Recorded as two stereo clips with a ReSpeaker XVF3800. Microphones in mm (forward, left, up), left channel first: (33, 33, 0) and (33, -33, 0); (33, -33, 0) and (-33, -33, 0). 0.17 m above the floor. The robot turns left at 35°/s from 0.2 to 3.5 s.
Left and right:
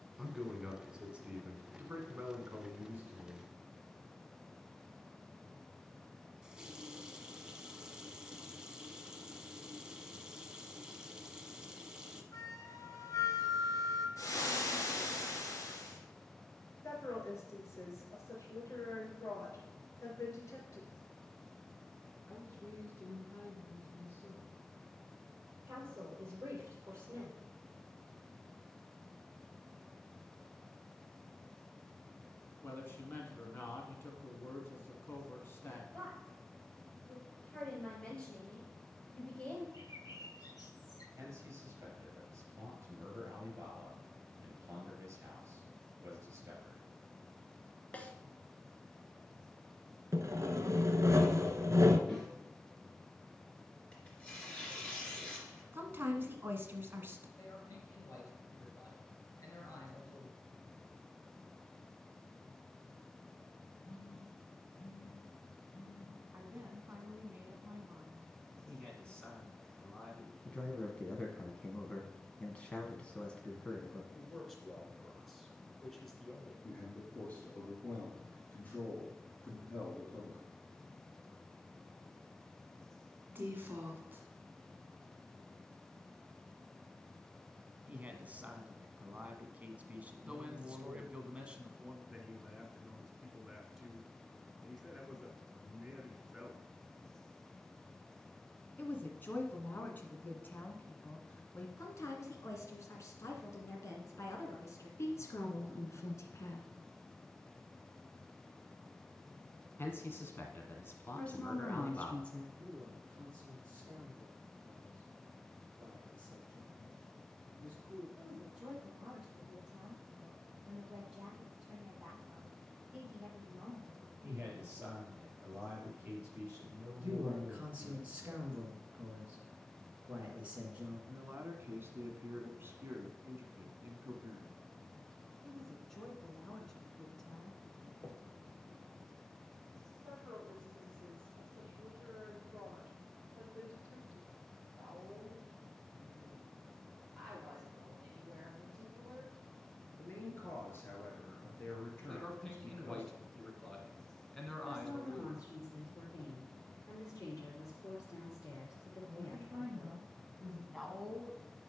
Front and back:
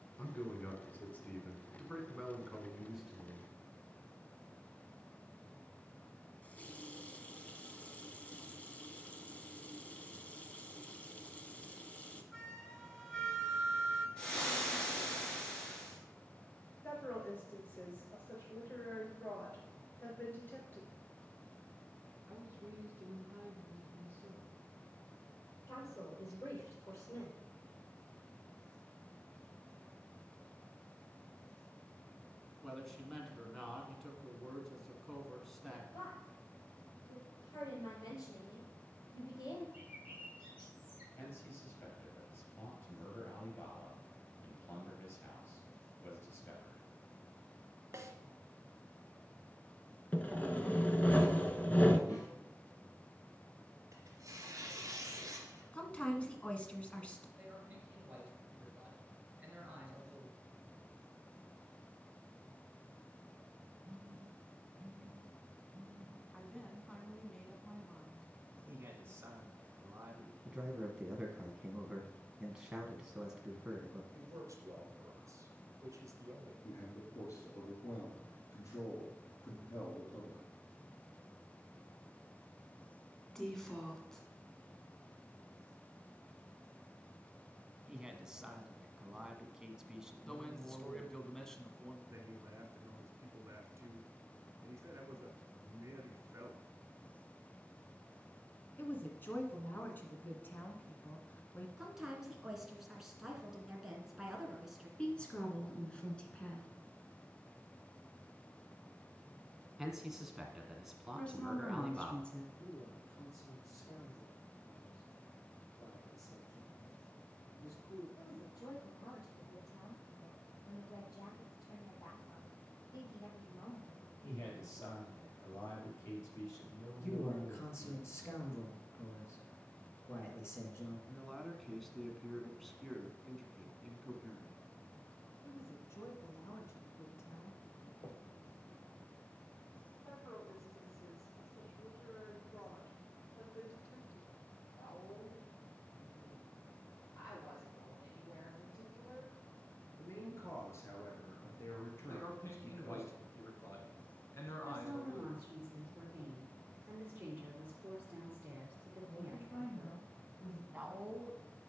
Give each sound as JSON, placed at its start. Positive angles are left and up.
{"t": 0.2, "sound": "a man speaking", "azimuth_deg": -5, "distance_m": 1.8}
{"t": 6.4, "sound": "a running tap", "azimuth_deg": -30, "distance_m": 0.9}
{"t": 12.3, "sound": "a flute", "azimuth_deg": 85, "distance_m": 1.8}
{"t": 14.2, "sound": "frying", "azimuth_deg": 80, "distance_m": 3.0}
{"t": 16.8, "sound": "a woman speaking", "azimuth_deg": 60, "distance_m": 3.0}
{"t": 22.3, "sound": "a woman speaking", "azimuth_deg": 135, "distance_m": 2.0}
{"t": 25.7, "sound": "a woman speaking", "azimuth_deg": -40, "distance_m": 4.5}
{"t": 32.6, "sound": "a man speaking", "azimuth_deg": 85, "distance_m": 2.0}
{"t": 35.9, "sound": "a woman speaking", "azimuth_deg": 20, "distance_m": 4.0}
{"t": 39.7, "sound": "a bird", "azimuth_deg": 115, "distance_m": 3.0}
{"t": 41.2, "sound": "a man speaking", "azimuth_deg": -45, "distance_m": 4.0}
{"t": 47.9, "sound": "a snare drum", "azimuth_deg": 155, "distance_m": 1.0}
{"t": 50.1, "sound": "sawing", "azimuth_deg": -60, "distance_m": 0.9}
{"t": 52.1, "sound": "a snare drum", "azimuth_deg": 10, "distance_m": 2.5}
{"t": 53.9, "sound": "tearing paper", "azimuth_deg": 160, "distance_m": 2.5}
{"t": 55.7, "sound": "a woman speaking", "azimuth_deg": -60, "distance_m": 1.3}
{"t": 57.4, "sound": "a man speaking", "azimuth_deg": 115, "distance_m": 3.5}
{"t": 63.8, "sound": "a phone buzzing", "azimuth_deg": 100, "distance_m": 4.0}
{"t": 66.3, "sound": "a woman speaking", "azimuth_deg": -75, "distance_m": 1.6}
{"t": 68.7, "sound": "a man speaking", "azimuth_deg": 160, "distance_m": 1.3}
{"t": 70.5, "sound": "a man speaking", "azimuth_deg": 125, "distance_m": 1.2}
{"t": 74.1, "sound": "a man speaking", "azimuth_deg": 175, "distance_m": 2.0}
{"t": 76.6, "sound": "a man speaking", "azimuth_deg": 25, "distance_m": 3.0}
{"t": 83.3, "sound": "a woman speaking", "azimuth_deg": -75, "distance_m": 1.8}
{"t": 87.9, "sound": "a man speaking", "azimuth_deg": -110, "distance_m": 1.0}
{"t": 90.3, "sound": "a man speaking", "azimuth_deg": -65, "distance_m": 1.0}
{"t": 92.1, "sound": "a man speaking", "azimuth_deg": 180, "distance_m": 1.6}
{"t": 98.8, "sound": "a woman speaking", "azimuth_deg": 45, "distance_m": 1.6}
{"t": 101.8, "sound": "a woman speaking", "azimuth_deg": 100, "distance_m": 1.9}
{"t": 105.0, "sound": "a woman speaking", "azimuth_deg": 70, "distance_m": 1.8}
{"t": 109.8, "sound": "a man speaking", "azimuth_deg": 100, "distance_m": 1.4}
{"t": 111.2, "sound": "a woman speaking", "azimuth_deg": 50, "distance_m": 1.3}
{"t": 112.5, "sound": "a man speaking", "azimuth_deg": -30, "distance_m": 5.0}
{"t": 118.2, "sound": "a woman speaking", "azimuth_deg": -15, "distance_m": 4.5}
{"t": 124.2, "sound": "a man speaking", "azimuth_deg": -30, "distance_m": 4.0}
{"t": 127.0, "sound": "a man speaking", "azimuth_deg": -30, "distance_m": 2.0}
{"t": 131.1, "sound": "a man speaking", "azimuth_deg": -80, "distance_m": 1.4}
{"t": 135.4, "sound": "a woman speaking", "azimuth_deg": 10, "distance_m": 2.0}
{"t": 138.0, "sound": "a finger snap", "azimuth_deg": 30, "distance_m": 2.5}
{"t": 140.0, "sound": "a woman speaking", "azimuth_deg": -35, "distance_m": 4.5}
{"t": 144.7, "sound": "a woman speaking", "azimuth_deg": 0, "distance_m": 4.5}
{"t": 150.0, "sound": "a man speaking", "azimuth_deg": 40, "distance_m": 2.5}
{"t": 152.1, "sound": "a man speaking", "azimuth_deg": 15, "distance_m": 1.5}
{"t": 154.7, "sound": "a woman speaking", "azimuth_deg": 115, "distance_m": 3.0}
{"t": 159.0, "sound": "a woman speaking", "azimuth_deg": -30, "distance_m": 2.5}
{"t": 160.7, "sound": "a woman speaking", "azimuth_deg": -175, "distance_m": 1.3}